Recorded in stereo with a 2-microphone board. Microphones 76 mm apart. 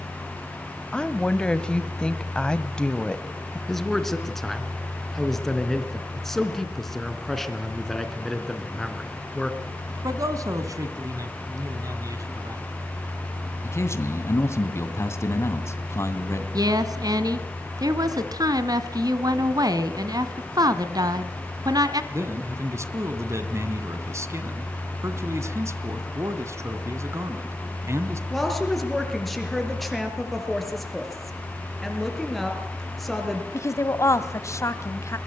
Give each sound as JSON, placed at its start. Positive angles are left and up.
{"t": 0.9, "sound": "a woman speaking", "side_deg": 15, "distance_m": 1.2}
{"t": 3.7, "sound": "a man speaking", "side_deg": 5, "distance_m": 2.5}
{"t": 10.0, "sound": "a man speaking", "side_deg": -50, "distance_m": 2.0}
{"t": 13.6, "sound": "a man speaking", "side_deg": 35, "distance_m": 2.5}
{"t": 16.5, "sound": "a woman speaking", "side_deg": -55, "distance_m": 1.9}
{"t": 22.1, "sound": "a man speaking", "side_deg": -40, "distance_m": 2.0}
{"t": 28.3, "sound": "a woman speaking", "side_deg": 5, "distance_m": 5.0}
{"t": 33.5, "sound": "a woman speaking", "side_deg": 40, "distance_m": 1.5}